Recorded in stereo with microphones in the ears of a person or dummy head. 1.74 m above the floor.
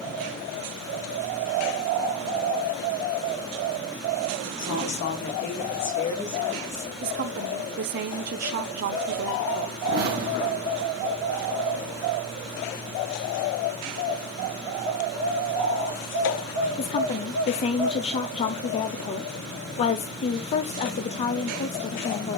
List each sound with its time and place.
4.6 s a woman speaking: 60° left (ahead or behind), 1.9 m; by 6.9 s 25° left (ahead or behind), 3.5 m
7.0 s a woman speaking: 45° right (ahead or behind), 0.7 m
9.9 s an explosion: 55° right (ahead or behind), 2.5 m
16.8 s a woman speaking: 30° left (ahead or behind), 0.6 m